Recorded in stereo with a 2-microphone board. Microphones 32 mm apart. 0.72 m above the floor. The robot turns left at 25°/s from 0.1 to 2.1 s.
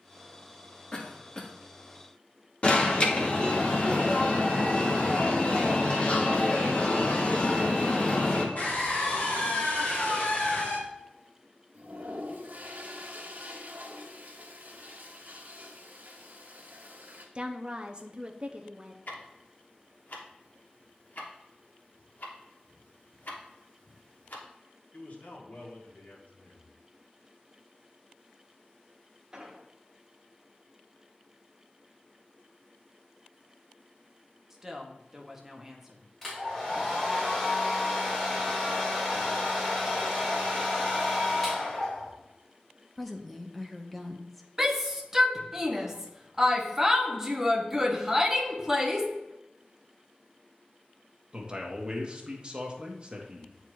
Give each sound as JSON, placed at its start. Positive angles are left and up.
{"t": 0.9, "sound": "a cough", "side_deg": 35, "distance_m": 0.8}
{"t": 2.6, "sound": "an alarm", "side_deg": 40, "distance_m": 1.2}
{"t": 8.6, "sound": "a scream", "side_deg": 75, "distance_m": 3.0}
{"t": 11.7, "sound": "a toilet flushing", "side_deg": -75, "distance_m": 1.5}
{"t": 17.4, "sound": "a woman speaking", "side_deg": -30, "distance_m": 0.6}
{"t": 19.1, "sound": "ticking", "side_deg": 65, "distance_m": 1.4}
{"t": 24.9, "sound": "a man speaking", "side_deg": 65, "distance_m": 1.6}
{"t": 29.3, "sound": "an explosion", "side_deg": -20, "distance_m": 1.2}
{"t": 34.5, "sound": "a woman speaking", "side_deg": -15, "distance_m": 1.0}
{"t": 36.2, "sound": "a hair dryer", "side_deg": 10, "distance_m": 3.0}
{"t": 43.0, "sound": "a woman speaking", "side_deg": 5, "distance_m": 0.7}
{"t": 44.6, "sound": "a shout", "side_deg": -15, "distance_m": 1.0}
{"t": 51.3, "sound": "a man speaking", "side_deg": -30, "distance_m": 1.2}